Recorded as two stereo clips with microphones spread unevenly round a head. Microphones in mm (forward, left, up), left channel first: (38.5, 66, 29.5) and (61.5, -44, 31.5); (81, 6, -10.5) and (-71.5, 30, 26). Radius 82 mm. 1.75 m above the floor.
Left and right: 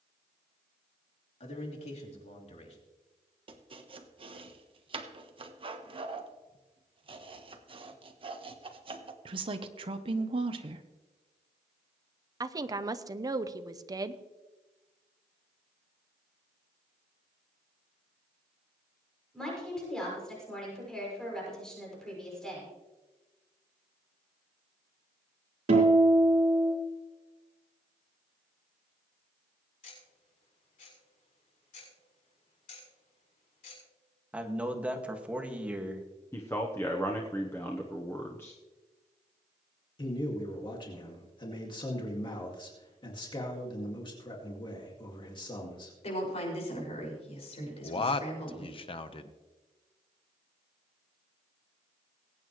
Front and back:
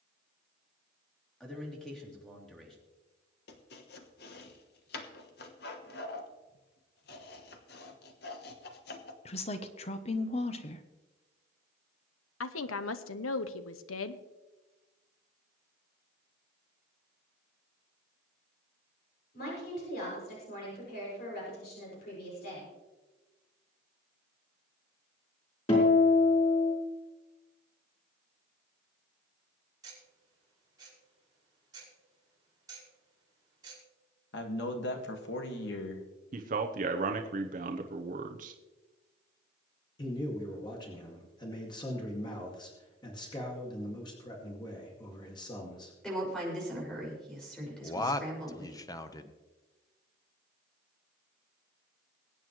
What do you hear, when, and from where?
1.4 s a man speaking: 80° left, 3 m
3.5 s chopping: 35° right, 1.2 m
9.2 s a woman speaking: 65° right, 0.8 m
12.4 s a woman speaking: 20° right, 0.8 m
19.3 s a woman speaking: 20° left, 6.5 m
25.7 s a guitar: 65° right, 4.5 m
29.8 s ticking: 105° left, 5.5 m
34.3 s a man speaking: straight ahead, 1.9 m
36.3 s a man speaking: straight behind, 0.9 m
40.0 s a man speaking: 55° left, 2 m
46.0 s a woman speaking: 75° left, 6 m
47.8 s a man speaking: 60° left, 1.0 m